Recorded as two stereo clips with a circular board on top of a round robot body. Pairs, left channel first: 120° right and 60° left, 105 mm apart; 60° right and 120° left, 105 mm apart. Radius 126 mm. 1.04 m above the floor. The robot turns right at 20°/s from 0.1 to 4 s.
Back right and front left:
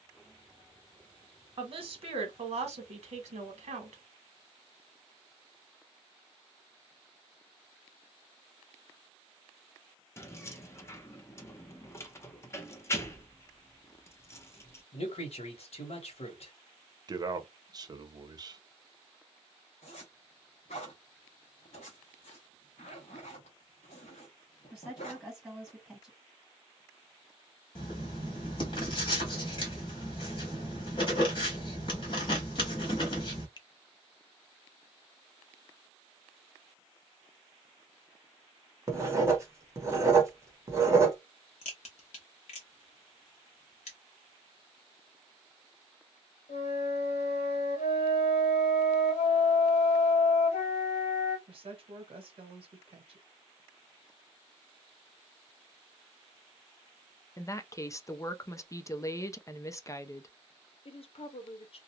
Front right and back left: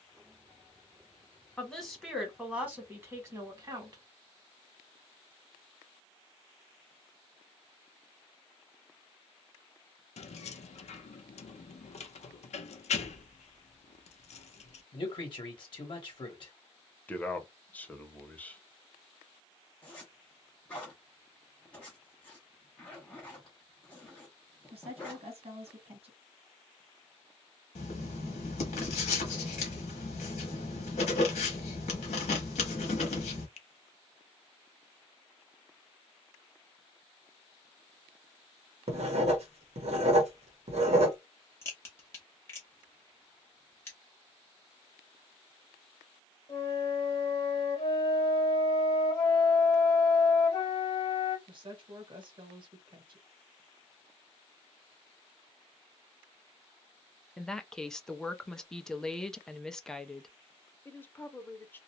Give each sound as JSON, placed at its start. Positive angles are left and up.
{"t": 1.6, "sound": "a woman speaking", "azimuth_deg": 25, "distance_m": 1.2}
{"t": 10.2, "sound": "keys jangling", "azimuth_deg": -55, "distance_m": 0.6}
{"t": 14.9, "sound": "a man speaking", "azimuth_deg": -100, "distance_m": 0.9}
{"t": 17.1, "sound": "a man speaking", "azimuth_deg": 15, "distance_m": 0.7}
{"t": 19.8, "sound": "a zipper", "azimuth_deg": -140, "distance_m": 0.6}
{"t": 24.7, "sound": "a woman speaking", "azimuth_deg": 145, "distance_m": 1.4}
{"t": 27.8, "sound": "writing", "azimuth_deg": -75, "distance_m": 0.9}
{"t": 33.6, "sound": "a finger snap", "azimuth_deg": -70, "distance_m": 0.5}
{"t": 38.9, "sound": "writing", "azimuth_deg": 125, "distance_m": 1.0}
{"t": 41.6, "sound": "a crack", "azimuth_deg": -125, "distance_m": 0.7}
{"t": 46.5, "sound": "a flute", "azimuth_deg": -110, "distance_m": 1.1}
{"t": 51.5, "sound": "a woman speaking", "azimuth_deg": 85, "distance_m": 1.3}
{"t": 57.4, "sound": "a woman speaking", "azimuth_deg": -140, "distance_m": 0.6}
{"t": 60.9, "sound": "a woman speaking", "azimuth_deg": -130, "distance_m": 0.9}